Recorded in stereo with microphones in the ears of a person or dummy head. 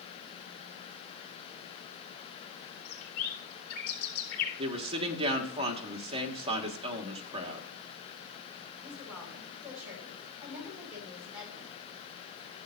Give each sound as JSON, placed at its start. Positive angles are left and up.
{"t": 2.9, "sound": "a bird", "side_deg": 75, "distance_m": 3.0}
{"t": 4.6, "sound": "a woman speaking", "side_deg": -30, "distance_m": 1.8}
{"t": 8.8, "sound": "a woman speaking", "side_deg": -5, "distance_m": 5.5}